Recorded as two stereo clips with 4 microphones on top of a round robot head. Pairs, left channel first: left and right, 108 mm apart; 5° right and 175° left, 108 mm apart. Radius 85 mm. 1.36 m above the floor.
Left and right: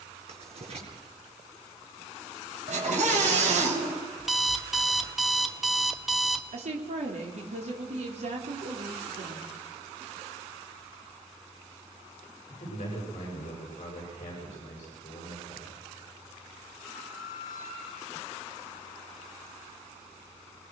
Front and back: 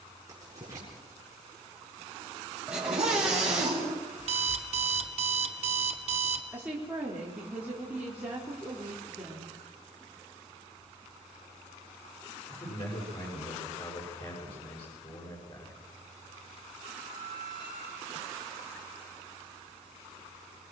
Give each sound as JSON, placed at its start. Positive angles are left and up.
{"t": 0.3, "sound": "writing", "azimuth_deg": -110, "distance_m": 7.5}
{"t": 2.7, "sound": "a scream", "azimuth_deg": -100, "distance_m": 6.0}
{"t": 4.2, "sound": "an alarm clock", "azimuth_deg": -175, "distance_m": 1.2}
{"t": 6.5, "sound": "a woman speaking", "azimuth_deg": -105, "distance_m": 4.0}
{"t": 12.5, "sound": "a man speaking", "azimuth_deg": 40, "distance_m": 7.5}
{"t": 16.9, "sound": "a squeak", "azimuth_deg": 0, "distance_m": 5.5}